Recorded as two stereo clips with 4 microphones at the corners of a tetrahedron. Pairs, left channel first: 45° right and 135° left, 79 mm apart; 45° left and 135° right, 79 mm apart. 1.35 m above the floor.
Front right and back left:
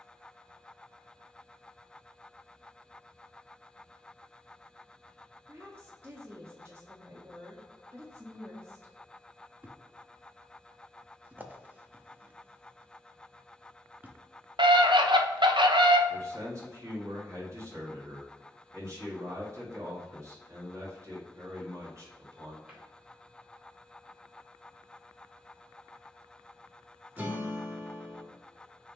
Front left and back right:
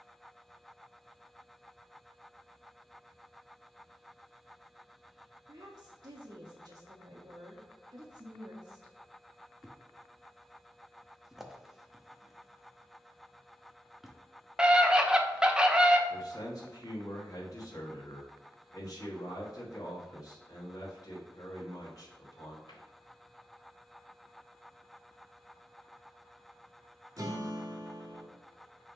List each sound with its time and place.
5.5 s a woman speaking: 160° right, 1.3 m
9.6 s a thud: 145° left, 0.7 m
14.6 s a scream: 145° left, 0.9 m
16.1 s a man speaking: 85° left, 2.0 m
22.7 s a cupboard door: 70° left, 3.5 m
27.2 s a guitar: 155° right, 1.6 m